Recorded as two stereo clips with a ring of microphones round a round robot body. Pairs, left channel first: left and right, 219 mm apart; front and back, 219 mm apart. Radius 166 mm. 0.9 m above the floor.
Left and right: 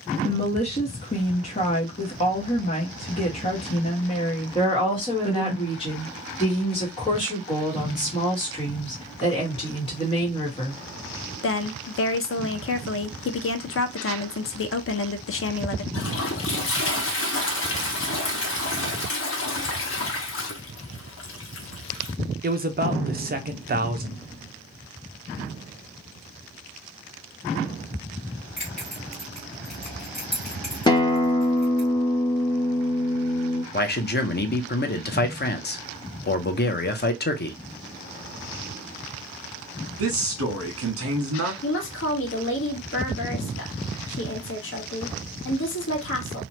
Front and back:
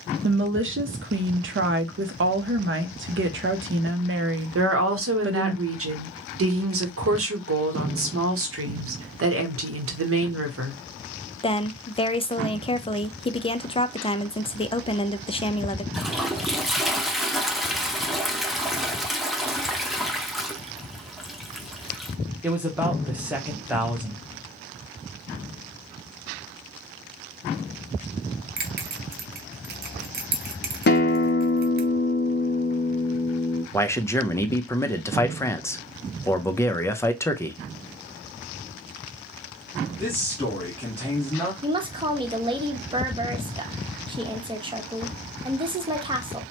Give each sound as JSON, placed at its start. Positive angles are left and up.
{"t": 0.2, "sound": "a woman speaking", "azimuth_deg": 150, "distance_m": 0.7}
{"t": 4.5, "sound": "a woman speaking", "azimuth_deg": 160, "distance_m": 0.9}
{"t": 11.4, "sound": "a woman speaking", "azimuth_deg": 70, "distance_m": 0.5}
{"t": 15.9, "sound": "a toilet flushing", "azimuth_deg": 90, "distance_m": 0.6}
{"t": 22.4, "sound": "a man speaking", "azimuth_deg": -100, "distance_m": 0.6}
{"t": 28.6, "sound": "a bell", "azimuth_deg": 150, "distance_m": 0.6}
{"t": 30.9, "sound": "a guitar", "azimuth_deg": 25, "distance_m": 0.5}
{"t": 33.7, "sound": "a man speaking", "azimuth_deg": 75, "distance_m": 0.6}
{"t": 40.0, "sound": "a man speaking", "azimuth_deg": -85, "distance_m": 1.1}
{"t": 41.6, "sound": "a woman speaking", "azimuth_deg": 115, "distance_m": 1.0}